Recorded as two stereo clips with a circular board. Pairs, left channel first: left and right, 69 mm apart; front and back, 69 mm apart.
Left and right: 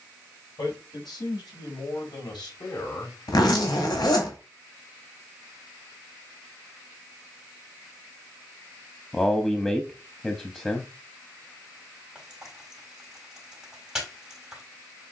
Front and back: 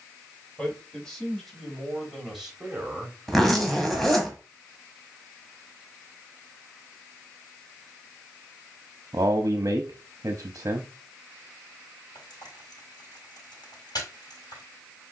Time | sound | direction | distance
0.6 | a man speaking | 75° left | 3.5 m
3.3 | a zipper | 85° left | 1.9 m
9.1 | a man speaking | 165° left | 0.9 m
12.2 | frying | 10° right | 3.5 m